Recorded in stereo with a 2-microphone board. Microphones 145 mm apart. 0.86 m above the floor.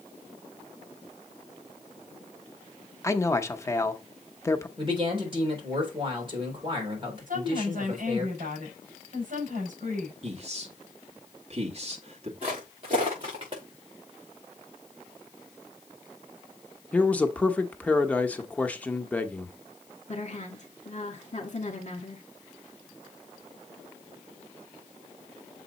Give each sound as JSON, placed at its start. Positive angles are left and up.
{"t": 3.0, "sound": "a man speaking", "side_deg": 20, "distance_m": 0.8}
{"t": 4.8, "sound": "a man speaking", "side_deg": -35, "distance_m": 3.5}
{"t": 7.3, "sound": "a woman speaking", "side_deg": -60, "distance_m": 5.0}
{"t": 10.2, "sound": "a man speaking", "side_deg": -45, "distance_m": 2.0}
{"t": 12.4, "sound": "footsteps", "side_deg": -45, "distance_m": 5.5}
{"t": 16.9, "sound": "a man speaking", "side_deg": 10, "distance_m": 0.8}
{"t": 20.1, "sound": "a woman speaking", "side_deg": 50, "distance_m": 1.7}